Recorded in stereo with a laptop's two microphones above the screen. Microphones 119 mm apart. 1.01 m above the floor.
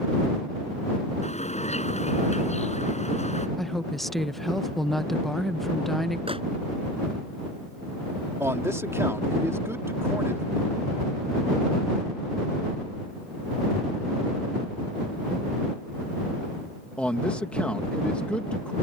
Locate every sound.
1.2 s a bird: 75° left (ahead or behind)
3.6 s a woman speaking: centre (ahead or behind)
6.3 s a microwave: 50° right (ahead or behind)
8.4 s a man speaking: 20° right (ahead or behind)
17.0 s a man speaking: 10° left (ahead or behind)